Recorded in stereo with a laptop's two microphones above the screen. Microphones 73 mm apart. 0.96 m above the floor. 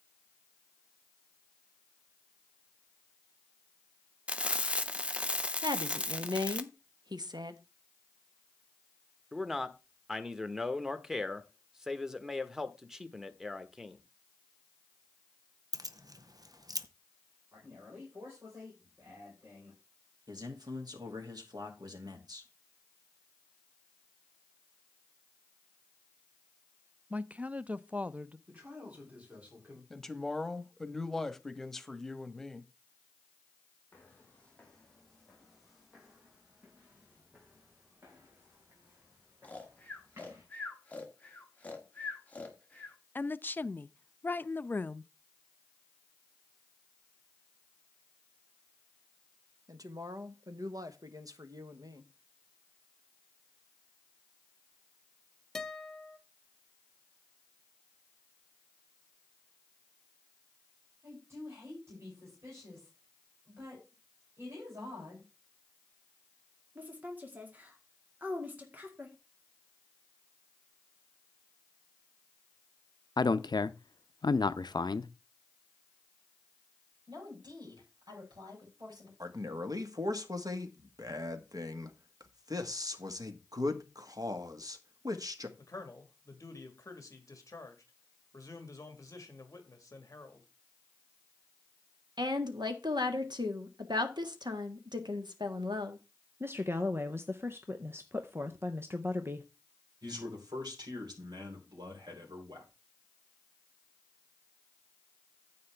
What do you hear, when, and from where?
4.3 s frying: 15° right (ahead or behind), 0.6 m
5.6 s a woman speaking: 70° right (ahead or behind), 1.0 m
9.3 s a man speaking: 5° right (ahead or behind), 1.1 m
15.7 s keys jangling: 60° right (ahead or behind), 0.6 m
17.5 s a man speaking: 35° right (ahead or behind), 4.5 m
20.3 s a man speaking: 65° right (ahead or behind), 2 m
27.1 s a woman speaking: 20° right (ahead or behind), 0.6 m
28.5 s a man speaking: 20° right (ahead or behind), 3 m
29.9 s a woman speaking: 5° left (ahead or behind), 1.2 m
33.9 s footsteps: 25° left (ahead or behind), 2.5 m; by 40.4 s 40° right (ahead or behind), 6.5 m
39.4 s snoring: 20° left (ahead or behind), 1.4 m
43.1 s a woman speaking: 25° left (ahead or behind), 0.5 m
49.7 s a woman speaking: 55° right (ahead or behind), 1.1 m
55.5 s a guitar: centre (ahead or behind), 1.1 m
61.0 s a woman speaking: 40° right (ahead or behind), 7 m
66.8 s a woman speaking: 25° right (ahead or behind), 2.0 m
73.2 s a man speaking: 75° left (ahead or behind), 0.5 m
77.1 s a woman speaking: 75° right (ahead or behind), 7 m
79.2 s a man speaking: 55° right (ahead or behind), 1.4 m
85.6 s a man speaking: 45° left (ahead or behind), 1.6 m
92.2 s a woman speaking: 75° right (ahead or behind), 1.5 m
96.4 s a woman speaking: 35° right (ahead or behind), 0.6 m
100.0 s a man speaking: 80° right, 4 m